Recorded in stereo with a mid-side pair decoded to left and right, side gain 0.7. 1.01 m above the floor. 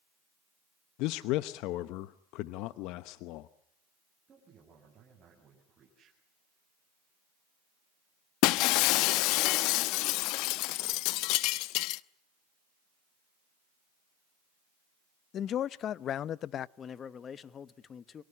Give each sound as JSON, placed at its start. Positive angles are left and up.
{"t": 1.0, "sound": "a man speaking", "azimuth_deg": 65, "distance_m": 0.9}
{"t": 4.3, "sound": "a man speaking", "azimuth_deg": -35, "distance_m": 8.5}
{"t": 8.4, "sound": "breaking glass", "azimuth_deg": 65, "distance_m": 0.8}
{"t": 15.3, "sound": "a man speaking", "azimuth_deg": 45, "distance_m": 0.7}
{"t": 16.8, "sound": "a man speaking", "azimuth_deg": 35, "distance_m": 1.2}